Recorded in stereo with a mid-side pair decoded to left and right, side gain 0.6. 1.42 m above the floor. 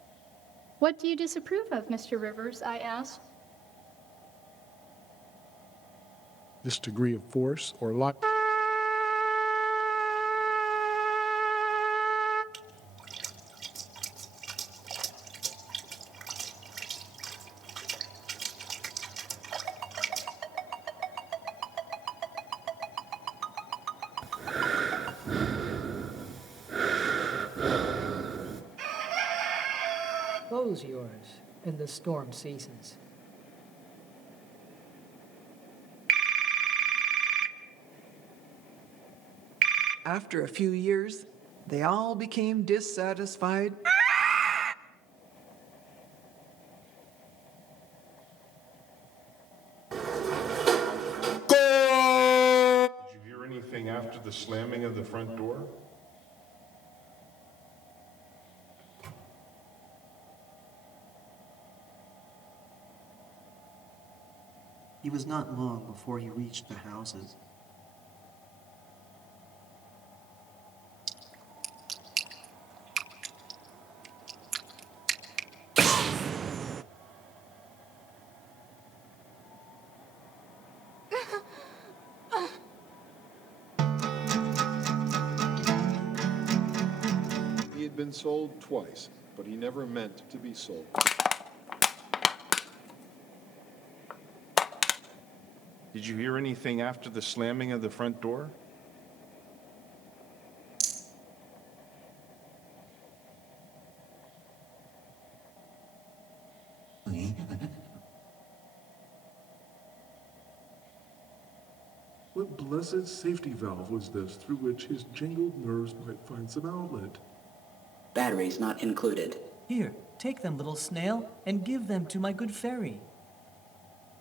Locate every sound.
0.8 s a woman speaking: 70° right, 0.5 m; by 3.2 s 35° right, 3.5 m
6.6 s a man speaking: 5° left, 0.5 m
8.2 s a trumpet: 25° right, 0.9 m
12.5 s a splash: 45° right, 3 m
19.5 s a ringtone: 60° right, 8.5 m
24.2 s breathing: 35° right, 3.5 m
28.8 s a bird: 65° right, 2.5 m
30.5 s a man speaking: 20° right, 2 m
36.1 s a phone ringing: 55° right, 1.5 m
40.0 s a woman speaking: 65° right, 1.1 m
43.9 s a scream: 40° right, 1.1 m
49.9 s a sliding door: 45° right, 3 m
51.5 s a shout: 45° left, 0.9 m
53.0 s a man speaking: 65° right, 5.5 m
58.8 s a microwave: 60° right, 5.5 m
65.0 s a man speaking: 35° right, 3 m
71.1 s a splash: 50° right, 2 m
75.8 s an explosion: 35° right, 0.7 m
81.1 s a gasp: 35° right, 0.9 m
83.8 s a guitar: 65° right, 3.5 m
87.7 s a man speaking: 40° right, 1.9 m
90.9 s crushing: 35° left, 0.8 m
95.9 s a man speaking: 50° right, 1.1 m
100.8 s a rattle: 60° right, 2.5 m
107.1 s breathing: 60° right, 3 m
112.3 s a man speaking: 40° right, 4.5 m
118.2 s breathing: 40° right, 2 m
119.7 s a man speaking: 5° right, 1.8 m